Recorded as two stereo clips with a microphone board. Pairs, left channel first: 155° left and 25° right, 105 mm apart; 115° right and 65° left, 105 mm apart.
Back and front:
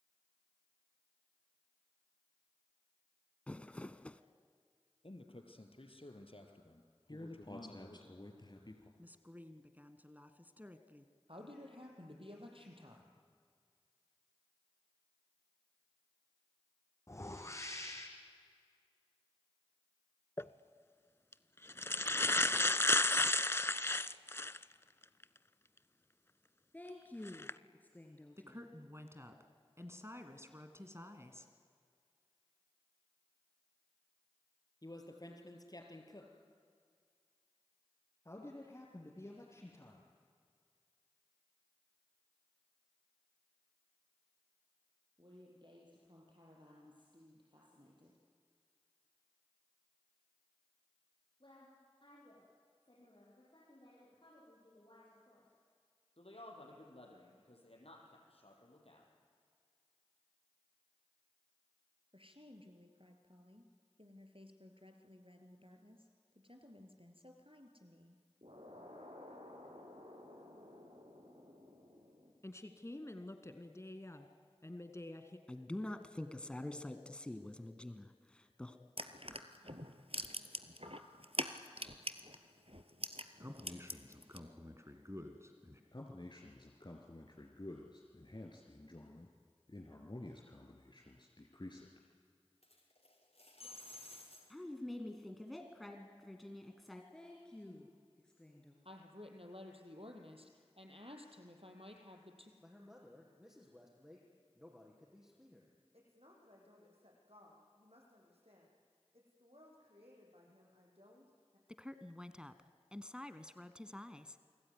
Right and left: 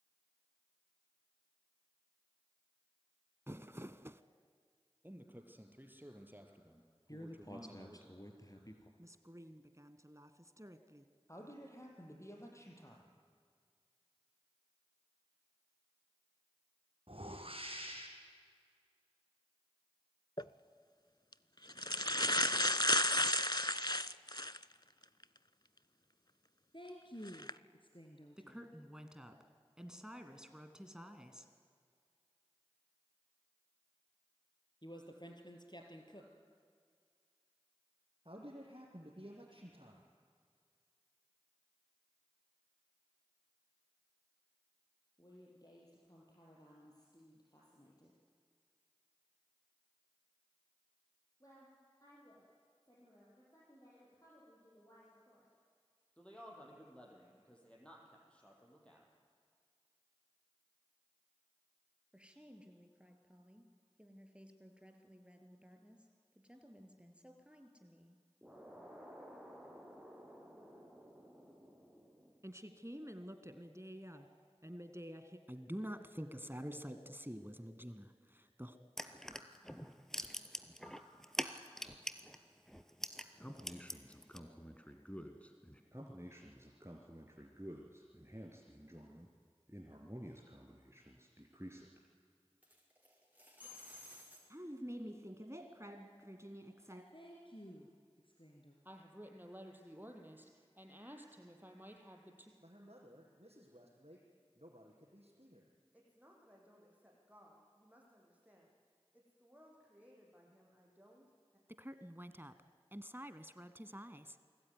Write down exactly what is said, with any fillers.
Then the cook sent three servants after them. Here the Potsdams await the happy part. Miss Green began to laugh hysterically. How did it happen to be election time? Thank you, exclaimed Elvira. The curtain went up, and Cyrus rubbed his eyes. He was the Frenchman's Captain Cook. How did it happen to be election time? William gazed upon Caravan and steed, fascinated. Well, I will, said Morel, reflecting that it would probably be the wiser course. So they all got a good leathering because they had not kept a sharper lookout. For shame, Julie, cried Polly, feeling her face grow dreadfully red in the darkness. The gentleman's been so kind to me. And she came and looked at Medea, and Medea hit. I do not think a sadder sight to see was Megina. The combinations of complementary goods and combinations of complementary goods enhance the enjoyment. Inharmonious combinations decrease it. Now you've made me think of it, cried Virginia excitedly. Thank you, exclaimed Elvira. I have written a letter to the organist and asked him if I might have the two... Her mother, Missus Westlake, nobody could be sweeter. It's not that I don't accept God. You must understand. It's the world created by him I don't... The curtain went up, and Cyrus rubbed his eyes.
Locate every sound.
3.5 s crumpling: 95° left, 0.7 m
5.0 s a man speaking: 140° left, 3 m
7.1 s a man speaking: 165° right, 3.5 m
9.0 s a woman speaking: 40° left, 1.4 m
11.3 s a man speaking: 50° right, 5 m
17.1 s a whoosh: 95° left, 3.5 m
20.4 s crumpling: 145° right, 0.5 m
26.7 s a woman speaking: 130° right, 2 m
28.4 s a woman speaking: 10° right, 1.8 m
34.8 s a man speaking: 155° right, 4 m
38.2 s a man speaking: 100° left, 3.5 m
45.2 s a woman speaking: 60° right, 4.5 m
51.4 s a woman speaking: 170° right, 7.5 m
56.2 s a man speaking: 170° left, 5.5 m
62.1 s a woman speaking: 10° right, 3 m
68.4 s an explosion: 20° right, 6 m
72.4 s a woman speaking: 110° left, 1.6 m
75.5 s a man speaking: 95° left, 1.4 m
79.0 s crushing: 25° right, 1.3 m
83.4 s a man speaking: 45° right, 1.8 m
85.9 s a man speaking: 125° left, 2.5 m
92.6 s a dropped coin: 140° left, 6 m
94.5 s a woman speaking: 70° left, 1.7 m
97.1 s a woman speaking: 120° right, 3 m
98.8 s a woman speaking: 5° right, 4 m
102.6 s a man speaking: 55° left, 4.5 m
105.9 s a woman speaking: 10° right, 7.5 m
111.7 s a woman speaking: 45° left, 1.0 m